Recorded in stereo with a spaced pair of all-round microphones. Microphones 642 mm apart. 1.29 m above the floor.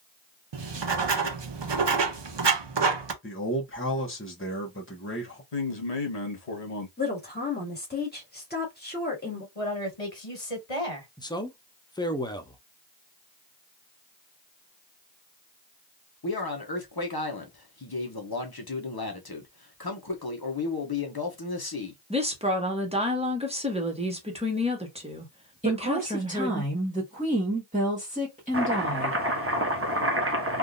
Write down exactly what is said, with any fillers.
The old palace is there, but the great things may mend for him on... Little Tom on the stage stopped short in... What on earth makes you sit there? So, farewell. We are on Earthquake Island. He gave the longitude and latitude. Come quickly, or we will be engulfed in the sea. This brought on a dialogue of civilities between the other two. In course of time, the Queen fell sick and died.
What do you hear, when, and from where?
0.5 s writing: 45° right (ahead or behind), 0.6 m
3.2 s a man speaking: 20° left (ahead or behind), 1.0 m
5.5 s a man speaking: 70° left (ahead or behind), 1.3 m
7.0 s a woman speaking: 15° left (ahead or behind), 1.7 m
9.6 s a woman speaking: 55° left (ahead or behind), 1.7 m
11.2 s a man speaking: 5° left (ahead or behind), 0.6 m
16.2 s a man speaking: 35° left (ahead or behind), 1.0 m
22.1 s a woman speaking: 10° right (ahead or behind), 1.2 m
25.6 s a woman speaking: 10° right (ahead or behind), 1.5 m
28.5 s chopping: 20° right (ahead or behind), 1.0 m